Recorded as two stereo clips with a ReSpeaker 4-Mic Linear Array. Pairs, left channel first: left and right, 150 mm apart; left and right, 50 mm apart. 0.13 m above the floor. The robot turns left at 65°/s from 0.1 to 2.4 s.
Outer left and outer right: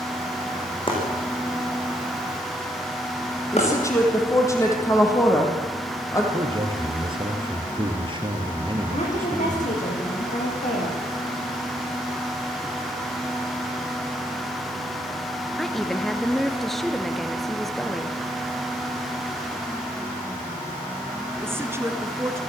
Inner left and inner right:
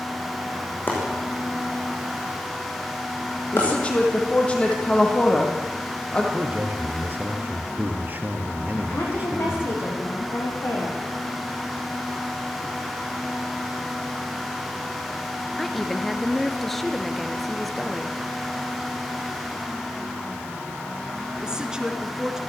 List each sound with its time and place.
0.9 s chopping: 35° left (ahead or behind), 7 m; by 3.7 s 45° left (ahead or behind), 7 m
3.5 s a woman speaking: 20° left (ahead or behind), 4.5 m
6.3 s a man speaking: 35° right (ahead or behind), 3 m
8.9 s a woman speaking: 50° left (ahead or behind), 8 m
15.6 s a woman speaking: centre (ahead or behind), 1.8 m
21.4 s a woman speaking: 15° right (ahead or behind), 2 m